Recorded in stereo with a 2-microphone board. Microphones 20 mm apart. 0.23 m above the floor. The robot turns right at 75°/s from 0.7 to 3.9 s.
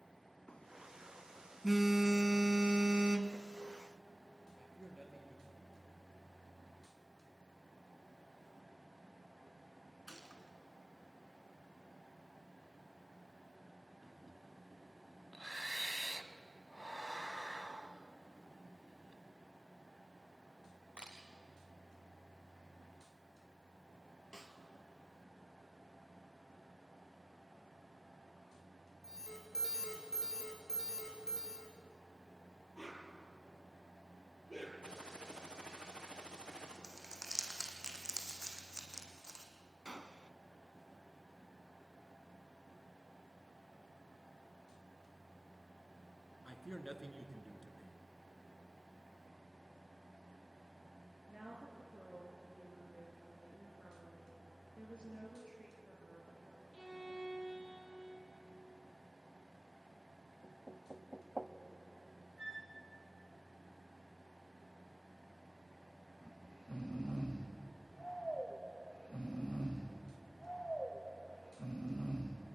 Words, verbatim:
I fear nothing you can do to me. Now that the girl had been removed from the infirmary, there was no retreat for her but her.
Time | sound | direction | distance
0.5 | a phone buzzing | 110° left | 1.1 m
4.6 | a man speaking | 20° right (ahead or behind) | 5 m
10.1 | a gunshot | 25° right (ahead or behind) | 2.5 m
14.0 | breathing | 20° right (ahead or behind) | 1.1 m
21.0 | a camera shutter | 65° right (ahead or behind) | 4.5 m
24.3 | a snare drum | 30° left (ahead or behind) | 2.5 m
29.0 | an alarm | 20° left (ahead or behind) | 5 m
32.8 | a whoosh | 25° left (ahead or behind) | 3.5 m
34.8 | typing on a keyboard | 65° left (ahead or behind) | 4 m
36.8 | crumpling | 30° right (ahead or behind) | 3 m
39.9 | a gunshot | 45° right (ahead or behind) | 0.8 m
46.5 | a man speaking | 5° left (ahead or behind) | 2.5 m
51.3 | a woman speaking | 65° right (ahead or behind) | 3.5 m
56.7 | a violin | 45° right (ahead or behind) | 6 m
60.4 | knocking | 10° left (ahead or behind) | 0.9 m
62.4 | a flute | 80° right | 10 m
66.2 | snoring | 70° left (ahead or behind) | 4.5 m